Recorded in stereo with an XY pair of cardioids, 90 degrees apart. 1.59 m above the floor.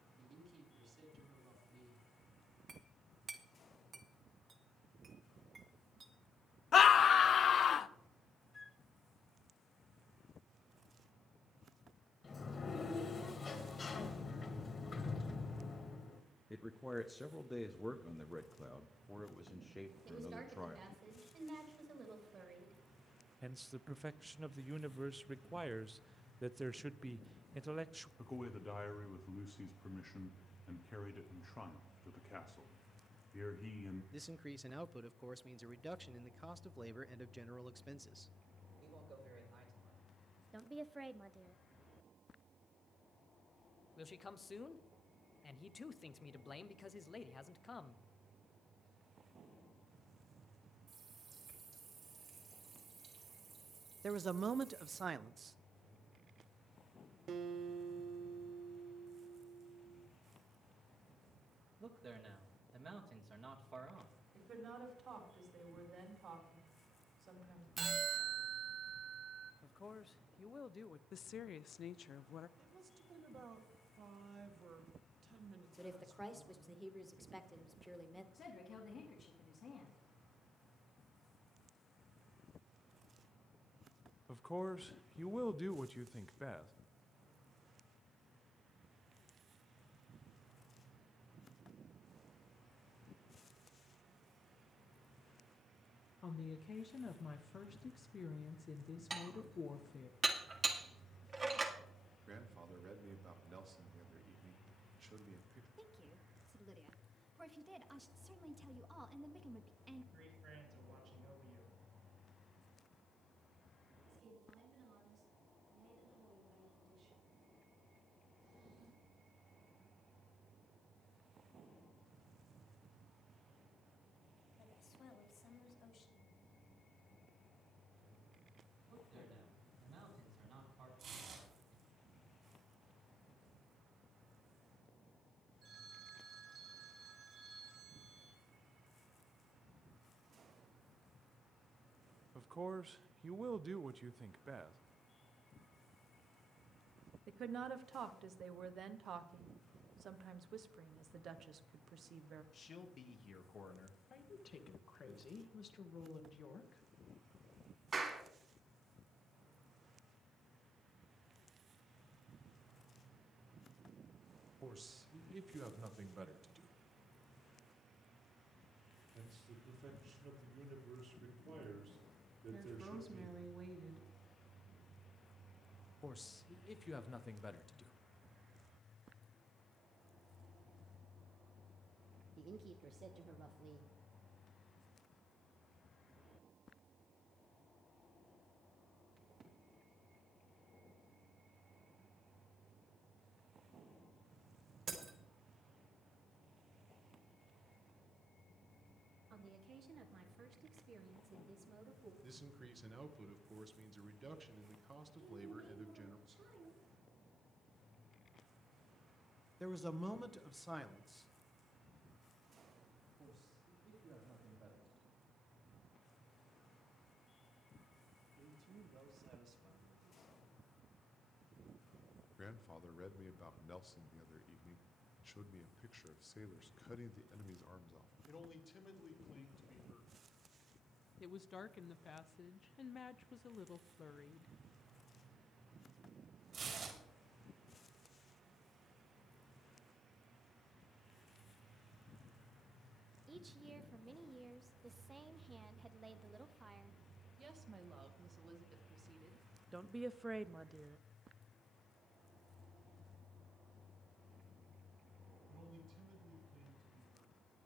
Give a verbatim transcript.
Linki percent roughly. Ah! It required several days' work on the Red Cloud before it was in shape for another trial. Passage, and Madge was a little flurried. Hence, the perfection of the universe requires that there should be intellectual... Took away the diary with Lucy's permission and carried it in triumph to the castle. Here he and... This increase in output, of course, means a reduction in the cost of labor and of general expenses. We won't go very high tomorrow. Don't be afraid, my dear. Will she come soon? And he too thinks me to blame because his lady hasn't come. There was a moment of silence. Look there now. The mountains are not far off. They could not have talked as they were then talking. Sometimes. Of course, you will do it. The serious nature of what it must have been about five or ten minutes. But if the Christ which the Hebrews expected was purely myth, Cedric held the handkerchief in his hand. Of course, you will do what you think best. On the occasion of my first experience in this mode of warfare. Grandfather read me about Nelson the other evening. Showed me a picture. Thank you, said Lydia. For if you did, I should certainly tell you all, and the Wiccan would be angry. Great friends are watching over you. Summer's ocean. Look there now. The mountains are not far from Of course, you will do what you think best. They could not have talked as they were then talking, sometimes whispering as the Duchess could perceive very... She'll be here, Coroner. Are you taken crazy, Mister Roland York? Of course, if you have nothing better to do. Hence, the perfection of the universe requires that there should be... Rosemary waited. Of course, if you have nothing better to do. The innkeeper said to her roughly, on the occasion of my first experience in this mode of war. This increase in output, of course, means a reduction in the cost of labor and of general... There was a moment of silence. Of course, if you have nothing better to do. Are you too well satisfied with yourself? Grandfather read me about Nelson the other evening. Showed me a picture of sailors cutting the enemy's arms off. It only timidly claimed to be heard. It was dark in the passage, and Madge was a little flurried. Each year for many years, the same hand had laid the little fire. Yes, my love, Miss Elizabeth proceeded. Don't be afraid, my dear.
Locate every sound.
0.2 s a woman speaking: 55° right, 5 m
2.7 s a clink: 40° right, 2.0 m
6.7 s a scream: 60° left, 0.7 m
8.5 s a flute: 30° left, 1.1 m
12.2 s a sliding door: 45° left, 2.5 m
16.5 s a man speaking: 10° left, 0.9 m
20.1 s a woman speaking: 50° right, 4 m
23.4 s a man speaking: 10° right, 0.5 m
28.2 s a man speaking: 20° left, 1.1 m
34.1 s a man speaking: 5° right, 0.5 m
38.8 s a man speaking: 65° right, 5 m
40.5 s a woman speaking: 15° right, 0.6 m
44.0 s a man speaking: 40° left, 0.9 m
50.9 s a running tap: 60° right, 4.5 m
54.0 s a man speaking: 45° right, 0.5 m
57.3 s a guitar: 60° right, 0.8 m
61.8 s a man speaking: 45° right, 2.5 m
64.3 s a woman speaking: 60° right, 5 m
67.8 s a bell: 35° right, 0.8 m
69.6 s a man speaking: 40° left, 0.7 m
71.1 s a woman speaking: 65° left, 0.5 m
72.6 s a woman speaking: 55° right, 2.5 m
75.8 s a woman speaking: straight ahead, 1.9 m
78.3 s a woman speaking: 65° left, 2.5 m
84.3 s a man speaking: 5° left, 0.6 m
96.2 s a woman speaking: 45° left, 1.0 m
99.1 s dishes clattering: 35° right, 2.5 m
102.3 s a man speaking: 45° right, 2 m
105.8 s a woman speaking: 10° right, 1.7 m
110.1 s a man speaking: 70° right, 8 m
114.1 s a woman speaking: 65° right, 7 m
118.4 s a drawer: 65° right, 7 m
124.6 s a woman speaking: 70° left, 4 m
128.9 s a man speaking: 70° right, 8 m
131.0 s tearing paper: 65° right, 6.5 m
135.6 s a phone ringing: 60° right, 6 m
142.3 s a man speaking: 35° right, 0.6 m
147.3 s a woman speaking: 65° right, 1.2 m
152.5 s a man speaking: 60° left, 1.7 m
154.1 s a woman speaking: 60° left, 1.8 m
157.9 s a clap: 45° right, 3.5 m
164.6 s a man speaking: 35° right, 1.6 m
169.1 s a man speaking: 70° right, 5 m
172.5 s a woman speaking: 45° right, 3.5 m
176.0 s a man speaking: 30° left, 0.9 m
182.4 s a woman speaking: 55° right, 1.2 m
189.2 s a crack: 65° right, 3.5 m
194.9 s breaking glass: 50° right, 3.5 m
199.3 s a woman speaking: 65° right, 2.5 m
202.2 s a man speaking: 30° right, 1.5 m
205.2 s a woman speaking: 55° right, 5.5 m
209.6 s a man speaking: 5° right, 1.3 m
213.2 s a man speaking: 60° right, 3.5 m
218.4 s a man speaking: 65° right, 2.5 m
222.4 s a man speaking: 30° left, 1.0 m
228.3 s a man speaking: 45° left, 2.5 m
231.2 s a woman speaking: 50° left, 0.5 m
236.5 s tearing paper: 65° right, 4 m
243.3 s a woman speaking: 25° right, 1.2 m
247.4 s a woman speaking: 40° right, 2 m
249.7 s a woman speaking: 15° right, 0.7 m
255.5 s a man speaking: 70° right, 9.5 m